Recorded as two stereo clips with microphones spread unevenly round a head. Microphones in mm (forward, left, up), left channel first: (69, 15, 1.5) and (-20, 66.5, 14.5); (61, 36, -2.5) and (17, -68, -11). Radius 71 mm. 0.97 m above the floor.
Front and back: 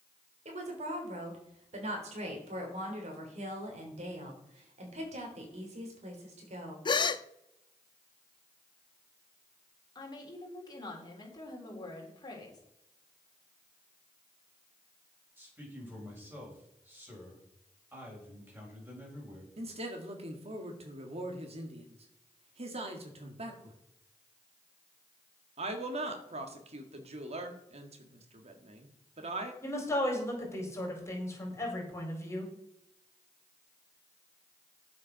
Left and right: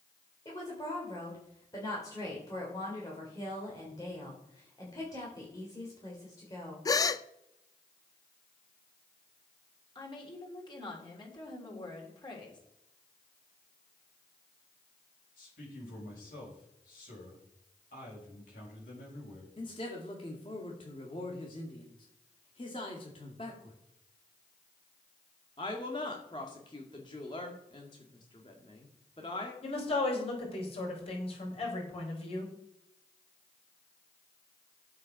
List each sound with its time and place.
0.5 s a woman speaking: 135° left, 3.5 m
6.8 s a gasp: 15° left, 0.6 m
9.9 s a woman speaking: 20° left, 4 m
15.4 s a man speaking: 80° left, 6 m
19.6 s a man speaking: 125° left, 2 m
25.6 s a woman speaking: 130° left, 1.8 m
29.6 s a woman speaking: 35° left, 4.5 m